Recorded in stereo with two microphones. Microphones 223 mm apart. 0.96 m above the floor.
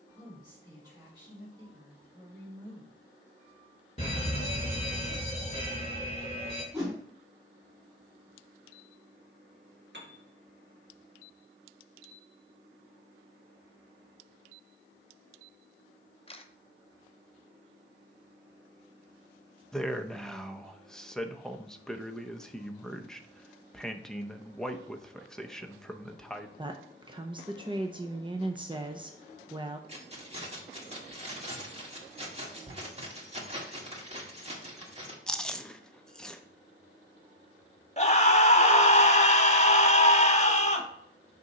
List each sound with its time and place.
0.1 s a woman speaking: 20° right (ahead or behind), 4 m
4.0 s a fire alarm: 30° left (ahead or behind), 2 m
6.7 s a whoosh: 15° right (ahead or behind), 4 m
9.9 s a piano: 55° right (ahead or behind), 1.4 m
16.3 s a camera shutter: 25° left (ahead or behind), 0.7 m
19.7 s a man speaking: 5° left (ahead or behind), 0.7 m
26.6 s a woman speaking: 20° right (ahead or behind), 0.6 m
29.9 s keys jangling: 30° right (ahead or behind), 1.5 m
35.3 s chewing: 5° left (ahead or behind), 0.6 m
38.0 s a scream: 30° left (ahead or behind), 1.0 m